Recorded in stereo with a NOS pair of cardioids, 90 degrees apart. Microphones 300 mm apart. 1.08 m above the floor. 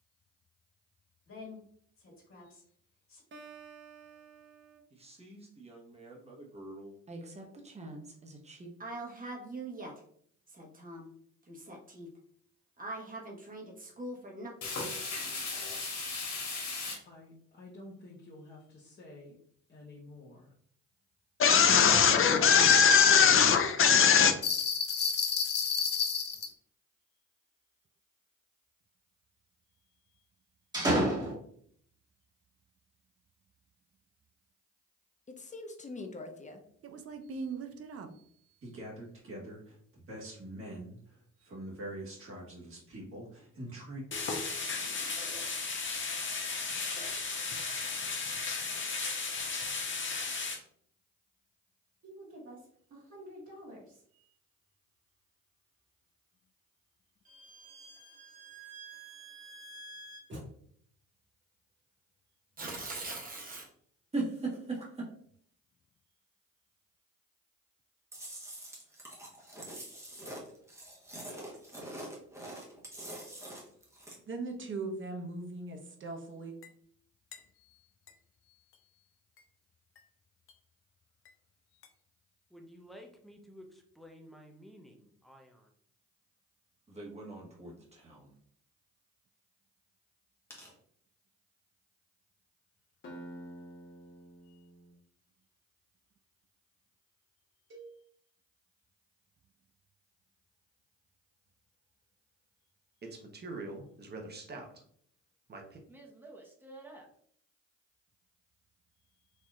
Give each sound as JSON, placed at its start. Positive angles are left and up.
{"t": 1.3, "sound": "a woman speaking", "azimuth_deg": 45, "distance_m": 1.9}
{"t": 3.3, "sound": "a guitar", "azimuth_deg": -40, "distance_m": 0.9}
{"t": 4.9, "sound": "a man speaking", "azimuth_deg": -20, "distance_m": 1.3}
{"t": 7.1, "sound": "a woman speaking", "azimuth_deg": -20, "distance_m": 0.8}
{"t": 8.8, "sound": "a woman speaking", "azimuth_deg": -30, "distance_m": 1.3}
{"t": 14.6, "sound": "frying", "azimuth_deg": 70, "distance_m": 1.6}
{"t": 17.1, "sound": "a woman speaking", "azimuth_deg": 35, "distance_m": 1.1}
{"t": 21.4, "sound": "a scream", "azimuth_deg": 45, "distance_m": 0.6}
{"t": 24.4, "sound": "a bell", "azimuth_deg": 35, "distance_m": 0.5}
{"t": 30.7, "sound": "a door slam", "azimuth_deg": -15, "distance_m": 1.5}
{"t": 35.3, "sound": "a woman speaking", "azimuth_deg": 25, "distance_m": 0.7}
{"t": 36.8, "sound": "a woman speaking", "azimuth_deg": -50, "distance_m": 0.7}
{"t": 38.6, "sound": "a man speaking", "azimuth_deg": -45, "distance_m": 1.6}
{"t": 44.1, "sound": "frying", "azimuth_deg": 40, "distance_m": 0.9}
{"t": 52.0, "sound": "a woman speaking", "azimuth_deg": -55, "distance_m": 1.9}
{"t": 57.2, "sound": "a violin", "azimuth_deg": -25, "distance_m": 1.2}
{"t": 60.3, "sound": "a thud", "azimuth_deg": -40, "distance_m": 1.7}
{"t": 62.6, "sound": "tearing paper", "azimuth_deg": -30, "distance_m": 1.1}
{"t": 64.1, "sound": "a giggle", "azimuth_deg": -20, "distance_m": 1.4}
{"t": 68.1, "sound": "chewing", "azimuth_deg": -10, "distance_m": 1.2}
{"t": 74.3, "sound": "a woman speaking", "azimuth_deg": -45, "distance_m": 1.0}
{"t": 76.6, "sound": "a clink", "azimuth_deg": 45, "distance_m": 0.6}
{"t": 82.5, "sound": "a man speaking", "azimuth_deg": 0, "distance_m": 0.7}
{"t": 86.9, "sound": "a man speaking", "azimuth_deg": -20, "distance_m": 1.4}
{"t": 90.5, "sound": "tearing paper", "azimuth_deg": 10, "distance_m": 1.2}
{"t": 93.0, "sound": "a guitar", "azimuth_deg": 45, "distance_m": 1.4}
{"t": 97.7, "sound": "a cowbell", "azimuth_deg": -55, "distance_m": 2.5}
{"t": 103.0, "sound": "a man speaking", "azimuth_deg": -35, "distance_m": 0.9}
{"t": 105.9, "sound": "a woman speaking", "azimuth_deg": -5, "distance_m": 1.1}